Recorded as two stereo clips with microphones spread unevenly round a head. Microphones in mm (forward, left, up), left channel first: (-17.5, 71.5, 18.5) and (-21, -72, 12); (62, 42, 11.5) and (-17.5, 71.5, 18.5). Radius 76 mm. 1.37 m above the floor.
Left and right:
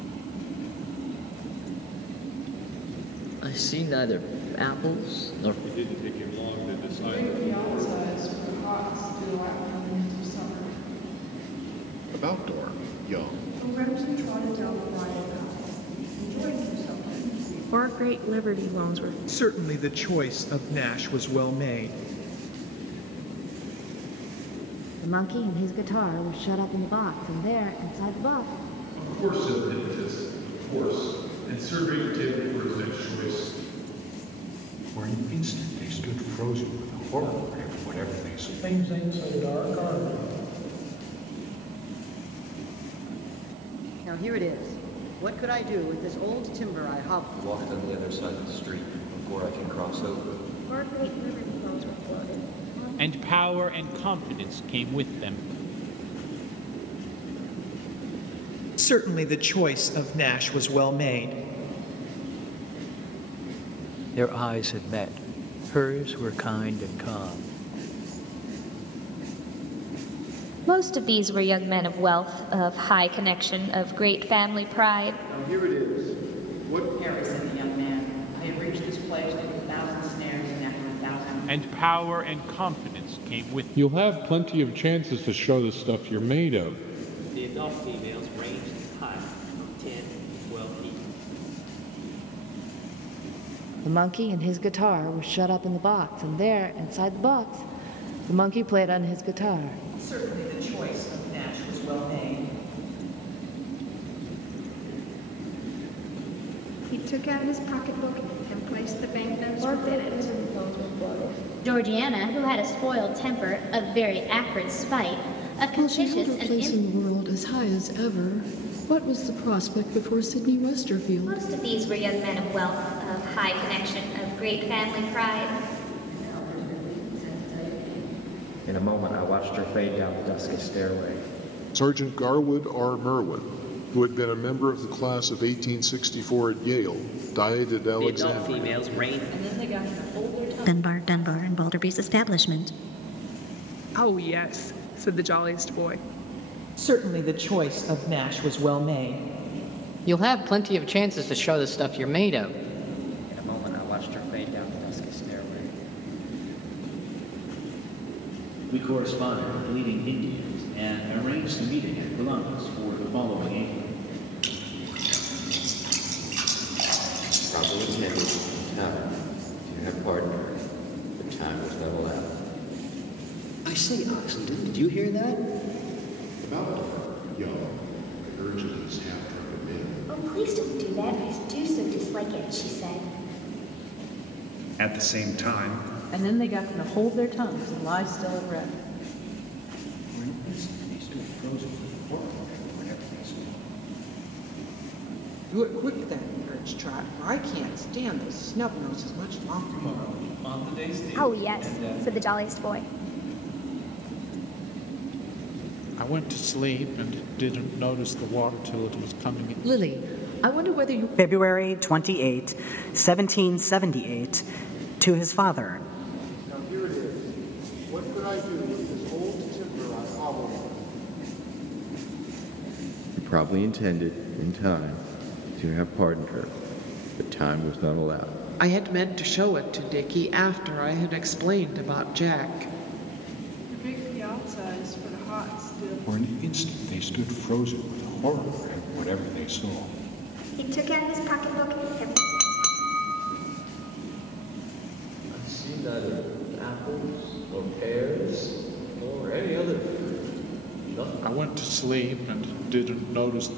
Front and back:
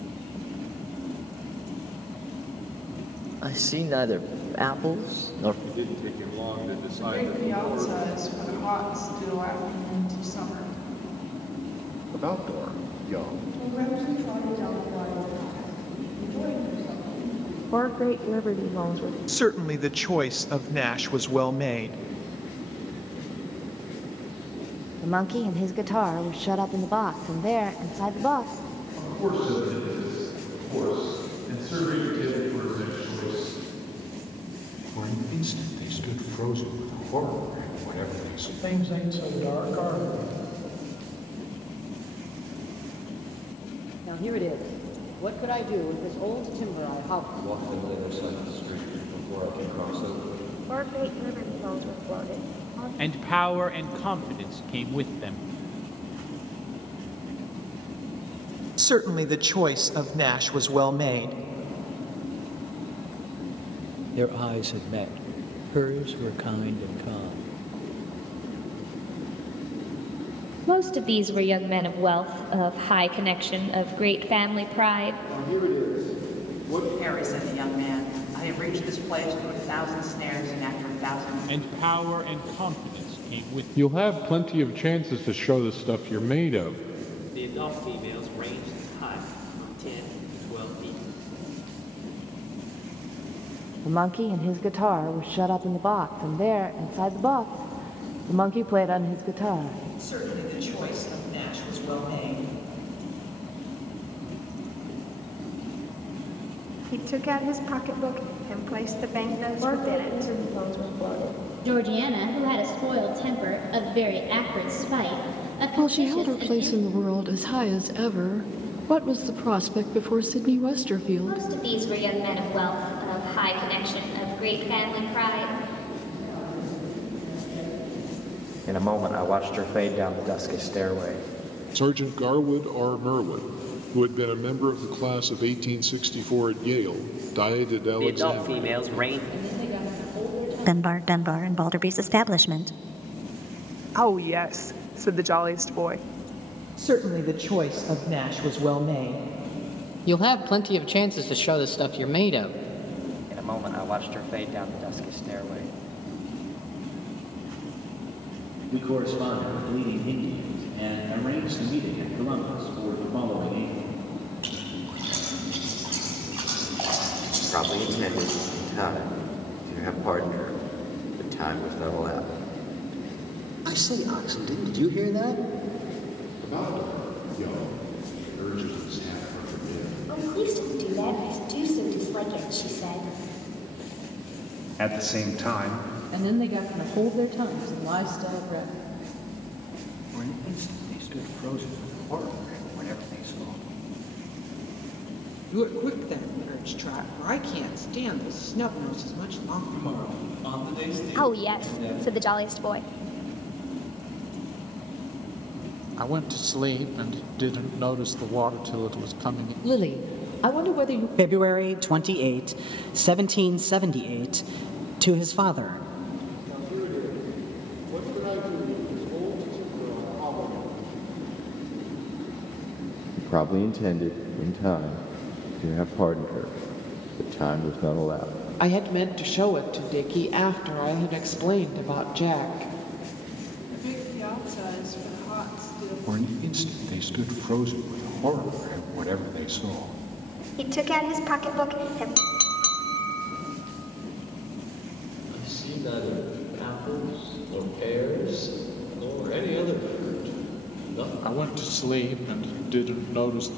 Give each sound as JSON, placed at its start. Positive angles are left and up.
{"t": 3.4, "sound": "a man speaking", "azimuth_deg": 100, "distance_m": 1.1}
{"t": 5.6, "sound": "a man speaking", "azimuth_deg": 115, "distance_m": 3.5}
{"t": 7.0, "sound": "a woman speaking", "azimuth_deg": 25, "distance_m": 9.0}
{"t": 12.1, "sound": "a man speaking", "azimuth_deg": -125, "distance_m": 1.8}
{"t": 13.6, "sound": "a woman speaking", "azimuth_deg": -100, "distance_m": 9.0}
{"t": 17.7, "sound": "a woman speaking", "azimuth_deg": -95, "distance_m": 1.2}
{"t": 19.3, "sound": "a man speaking", "azimuth_deg": 70, "distance_m": 0.7}
{"t": 25.0, "sound": "a woman speaking", "azimuth_deg": 70, "distance_m": 0.7}
{"t": 29.0, "sound": "a man speaking", "azimuth_deg": -110, "distance_m": 7.5}
{"t": 35.0, "sound": "a man speaking", "azimuth_deg": 0, "distance_m": 4.5}
{"t": 38.6, "sound": "a man speaking", "azimuth_deg": 10, "distance_m": 8.0}
{"t": 44.0, "sound": "a man speaking", "azimuth_deg": -70, "distance_m": 1.1}
{"t": 47.4, "sound": "a man speaking", "azimuth_deg": -150, "distance_m": 6.5}
{"t": 50.7, "sound": "a woman speaking", "azimuth_deg": 95, "distance_m": 3.0}
{"t": 53.0, "sound": "a man speaking", "azimuth_deg": -105, "distance_m": 0.7}
{"t": 58.8, "sound": "a man speaking", "azimuth_deg": 120, "distance_m": 0.9}
{"t": 64.2, "sound": "a man speaking", "azimuth_deg": 170, "distance_m": 0.7}
{"t": 70.7, "sound": "a woman speaking", "azimuth_deg": -155, "distance_m": 1.0}
{"t": 75.3, "sound": "a man speaking", "azimuth_deg": -70, "distance_m": 4.0}
{"t": 77.0, "sound": "a woman speaking", "azimuth_deg": 30, "distance_m": 8.5}
{"t": 81.5, "sound": "a man speaking", "azimuth_deg": -170, "distance_m": 0.8}
{"t": 83.8, "sound": "a man speaking", "azimuth_deg": -95, "distance_m": 0.6}
{"t": 87.3, "sound": "a man speaking", "azimuth_deg": -35, "distance_m": 3.0}
{"t": 93.8, "sound": "a woman speaking", "azimuth_deg": -120, "distance_m": 0.6}
{"t": 100.0, "sound": "a man speaking", "azimuth_deg": -15, "distance_m": 7.5}
{"t": 106.9, "sound": "a woman speaking", "azimuth_deg": 95, "distance_m": 3.5}
{"t": 109.6, "sound": "a woman speaking", "azimuth_deg": 20, "distance_m": 2.5}
{"t": 111.7, "sound": "a woman speaking", "azimuth_deg": 175, "distance_m": 2.0}
{"t": 115.8, "sound": "a woman speaking", "azimuth_deg": 85, "distance_m": 1.1}
{"t": 121.2, "sound": "a woman speaking", "azimuth_deg": 0, "distance_m": 5.0}
{"t": 126.1, "sound": "a man speaking", "azimuth_deg": -95, "distance_m": 9.5}
{"t": 128.7, "sound": "a man speaking", "azimuth_deg": 80, "distance_m": 1.9}
{"t": 131.8, "sound": "a man speaking", "azimuth_deg": 155, "distance_m": 0.9}
{"t": 138.0, "sound": "a man speaking", "azimuth_deg": 95, "distance_m": 2.5}
{"t": 139.3, "sound": "a woman speaking", "azimuth_deg": -145, "distance_m": 7.5}
{"t": 140.7, "sound": "a woman speaking", "azimuth_deg": 95, "distance_m": 0.6}
{"t": 143.9, "sound": "a woman speaking", "azimuth_deg": 100, "distance_m": 0.5}
{"t": 146.8, "sound": "a man speaking", "azimuth_deg": -145, "distance_m": 1.2}
{"t": 150.1, "sound": "a man speaking", "azimuth_deg": 0, "distance_m": 1.0}
{"t": 153.3, "sound": "a man speaking", "azimuth_deg": 90, "distance_m": 3.0}
{"t": 158.7, "sound": "a man speaking", "azimuth_deg": -135, "distance_m": 3.5}
{"t": 164.4, "sound": "a splash", "azimuth_deg": -125, "distance_m": 7.5}
{"t": 167.4, "sound": "a man speaking", "azimuth_deg": 35, "distance_m": 4.0}
{"t": 173.7, "sound": "a man speaking", "azimuth_deg": 125, "distance_m": 2.5}
{"t": 176.4, "sound": "a man speaking", "azimuth_deg": -45, "distance_m": 4.5}
{"t": 180.1, "sound": "a woman speaking", "azimuth_deg": 0, "distance_m": 5.5}
{"t": 184.8, "sound": "a man speaking", "azimuth_deg": -110, "distance_m": 3.0}
{"t": 186.1, "sound": "a woman speaking", "azimuth_deg": 160, "distance_m": 1.9}
{"t": 190.1, "sound": "a man speaking", "azimuth_deg": 50, "distance_m": 3.0}
{"t": 195.5, "sound": "a woman speaking", "azimuth_deg": -25, "distance_m": 2.5}
{"t": 199.7, "sound": "a man speaking", "azimuth_deg": 5, "distance_m": 7.0}
{"t": 201.2, "sound": "a woman speaking", "azimuth_deg": 15, "distance_m": 0.7}
{"t": 206.0, "sound": "a man speaking", "azimuth_deg": 125, "distance_m": 0.9}
{"t": 209.6, "sound": "a woman speaking", "azimuth_deg": -60, "distance_m": 1.1}
{"t": 211.2, "sound": "a man speaking", "azimuth_deg": 165, "distance_m": 0.6}
{"t": 216.5, "sound": "a man speaking", "azimuth_deg": -150, "distance_m": 5.0}
{"t": 223.2, "sound": "a man speaking", "azimuth_deg": -85, "distance_m": 0.7}
{"t": 228.6, "sound": "a woman speaking", "azimuth_deg": -70, "distance_m": 1.3}
{"t": 233.7, "sound": "a woman speaking", "azimuth_deg": -5, "distance_m": 3.5}
{"t": 236.1, "sound": "a man speaking", "azimuth_deg": 135, "distance_m": 2.5}
{"t": 240.6, "sound": "a woman speaking", "azimuth_deg": 75, "distance_m": 4.0}
{"t": 242.2, "sound": "a clink", "azimuth_deg": -5, "distance_m": 1.7}
{"t": 245.3, "sound": "a man speaking", "azimuth_deg": -20, "distance_m": 6.0}
{"t": 251.2, "sound": "a man speaking", "azimuth_deg": -50, "distance_m": 1.5}